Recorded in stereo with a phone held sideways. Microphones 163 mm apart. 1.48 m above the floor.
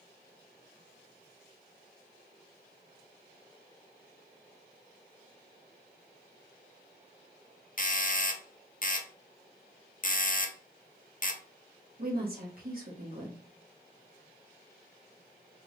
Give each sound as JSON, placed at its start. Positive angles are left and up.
{"t": 7.8, "sound": "a doorbell", "side_deg": 55, "distance_m": 0.5}
{"t": 12.0, "sound": "a woman speaking", "side_deg": -60, "distance_m": 1.4}